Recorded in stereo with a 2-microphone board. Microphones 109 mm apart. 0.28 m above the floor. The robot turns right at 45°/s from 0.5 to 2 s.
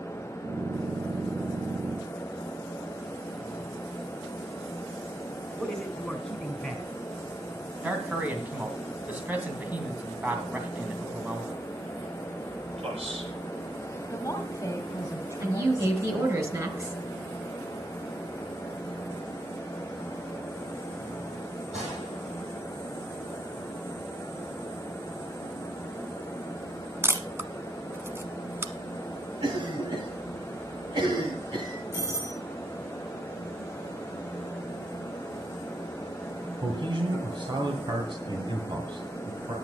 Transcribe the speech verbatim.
What is it you are keeping back? Dark hurry and tumult, the stress and vehemence of the battle rushed in and overwhelmed. Plus. And you gave the orders, Max. Cohesion of solid parts and impulse.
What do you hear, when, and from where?
5.6 s a man speaking: centre (ahead or behind), 2.5 m
7.8 s a man speaking: 15° right (ahead or behind), 2.5 m
12.8 s a man speaking: 65° right (ahead or behind), 9 m
14.1 s a woman speaking: 25° left (ahead or behind), 2 m
15.4 s a woman speaking: 30° right (ahead or behind), 3 m
21.7 s a gunshot: 85° right, 9 m
27.0 s a camera shutter: 25° right (ahead or behind), 0.9 m
29.4 s a cough: 50° right (ahead or behind), 1.7 m
31.9 s a doorbell: 25° right (ahead or behind), 1.8 m
36.6 s a man speaking: 45° right (ahead or behind), 2 m